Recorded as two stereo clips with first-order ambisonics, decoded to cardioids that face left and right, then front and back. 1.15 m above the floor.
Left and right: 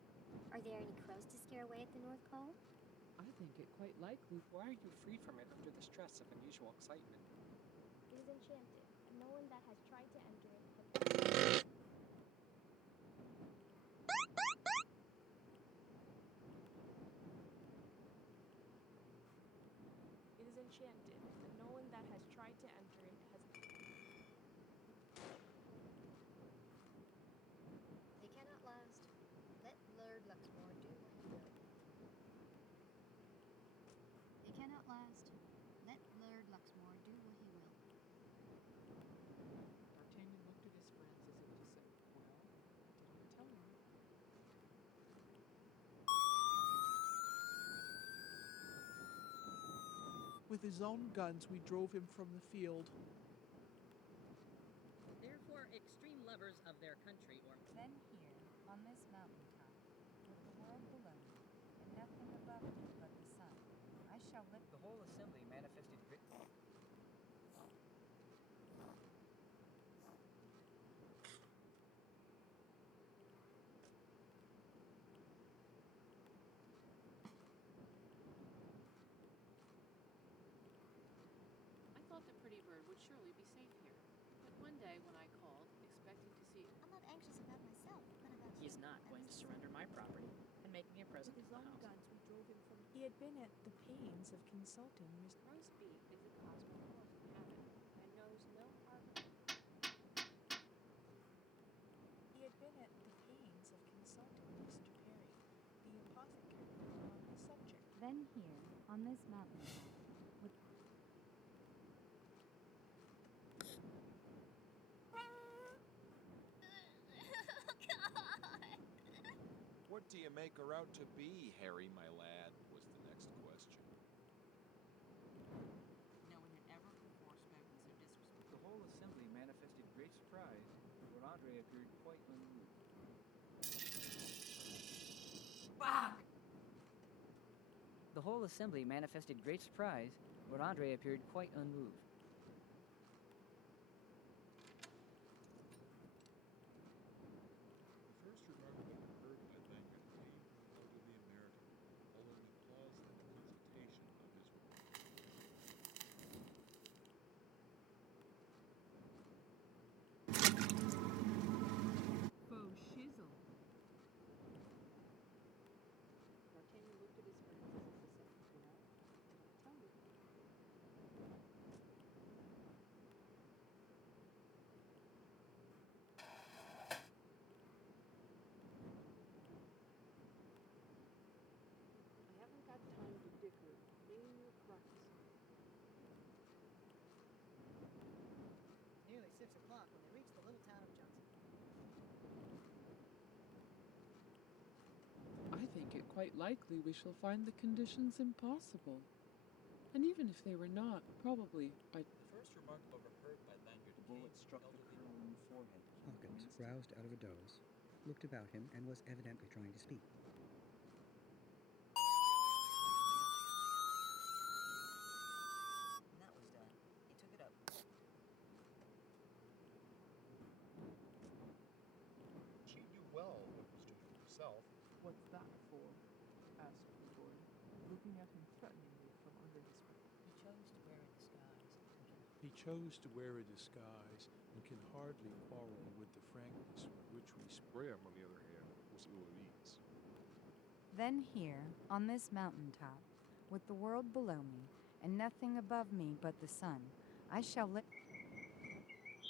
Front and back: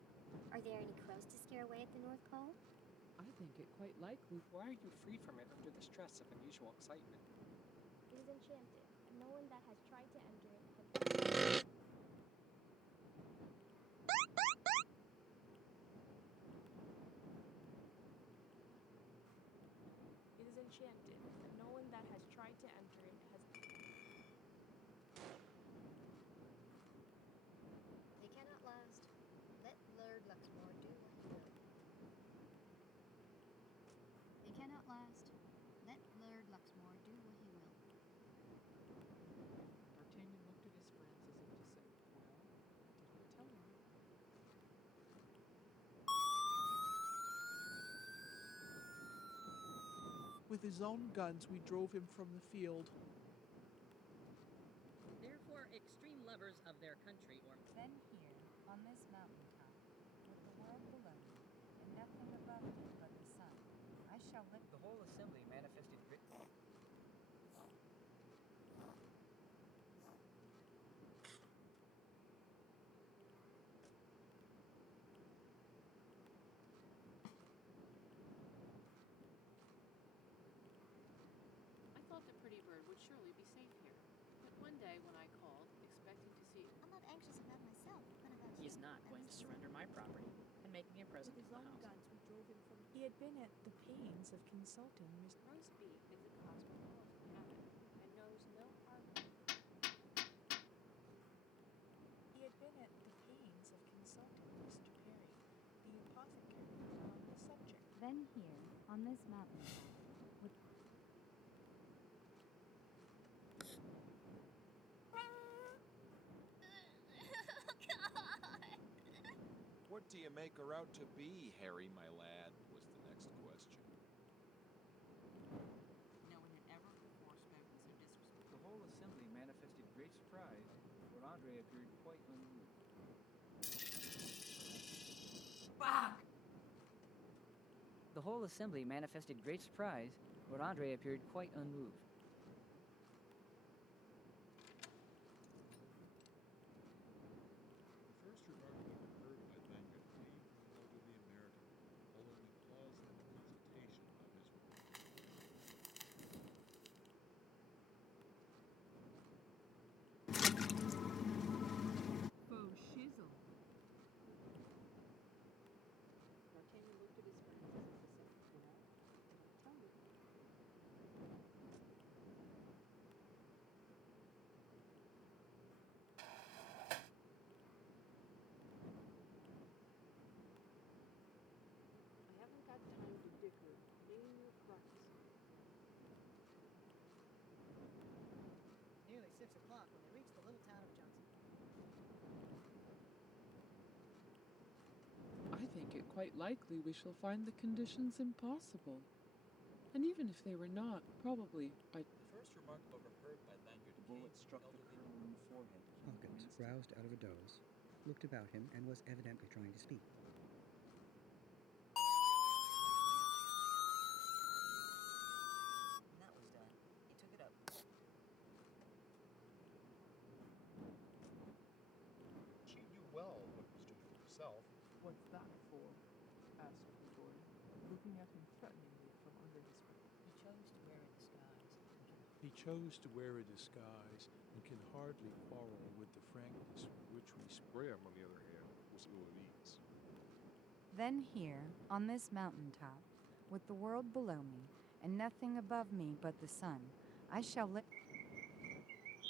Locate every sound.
0.5 s a woman speaking: 170° right
3.2 s a woman speaking: 110° right
4.5 s a man speaking: 65° right
8.1 s a woman speaking: 120° left
10.9 s sawing: 105° right
14.1 s an alarm: 170° right
20.4 s a woman speaking: 20° right
23.5 s a clink: 40° left
25.2 s a gunshot: 135° left
28.2 s a woman speaking: 5° left
34.4 s a woman speaking: 80° right
39.9 s a woman speaking: 80° left
46.1 s a siren: 80° left; by 50.4 s 105° left
50.5 s a woman speaking: 55° left
55.2 s a man speaking: 115° left
57.7 s a woman speaking: 155° right
64.7 s a man speaking: straight behind
66.3 s footsteps: 80° left; by 70.3 s 45° left
71.2 s tearing paper: 105° right
77.2 s a snare drum: 10° right
82.0 s a woman speaking: 20° right
86.8 s a woman speaking: 40° left
88.6 s a man speaking: 120° right
91.2 s a woman speaking: 105° right
92.9 s a woman speaking: 150° left
95.4 s a woman speaking: 45° right
99.2 s hammering: 5° right
102.3 s a woman speaking: 30° left
108.0 s a woman speaking: 35° right
109.5 s a whoosh: 10° left
113.6 s writing: 85° left
115.1 s a cat meowing: straight ahead
116.6 s crying: 110° left
119.9 s a man speaking: 100° right
126.2 s a woman speaking: 30° left
128.5 s a man speaking: 95° right
133.6 s a dropped coin: 65° right
135.8 s a shout: 40° left
138.1 s a man speaking: 90° left
144.6 s keys jangling: 15° right
148.1 s a man speaking: 60° right
154.7 s crumpling: 90° right
160.3 s a splash: 65° right
162.4 s a woman speaking: straight behind
166.5 s a woman speaking: 165° right
176.2 s a sliding door: 170° left
182.3 s a woman speaking: 15° right
189.0 s a man speaking: 125° right
195.5 s a woman speaking: 85° left
202.2 s a man speaking: 95° left
204.0 s a man speaking: 125° left
206.0 s a man speaking: 170° left
212.0 s a siren: 55° left; by 216.0 s 20° right
216.1 s a man speaking: 145° left
217.7 s writing: 95° right
222.7 s a man speaking: 80° right
225.0 s a woman speaking: 50° right
230.2 s a man speaking: 45° left
232.4 s a man speaking: 10° left
237.7 s a man speaking: 25° right
240.9 s a woman speaking: 115° left
247.9 s a bird: 170° left